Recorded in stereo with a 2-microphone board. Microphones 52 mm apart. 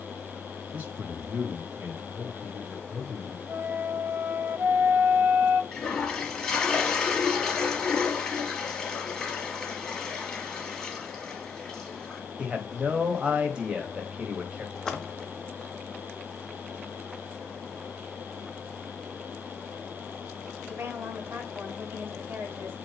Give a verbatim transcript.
This put a viewing and multimedia programming. He had no idea that Katie would care for him. He ran along the platform, looking into the carriages.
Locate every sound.
0.7 s a man speaking: 25° right (ahead or behind), 3 m; by 3.4 s 30° right (ahead or behind), 4 m
3.5 s a flute: 50° right (ahead or behind), 1.1 m
5.7 s a toilet flushing: 15° left (ahead or behind), 2.5 m
12.4 s a man speaking: 20° right (ahead or behind), 1.6 m
14.8 s a splash: 10° left (ahead or behind), 1.1 m
20.7 s a woman speaking: 40° right (ahead or behind), 2 m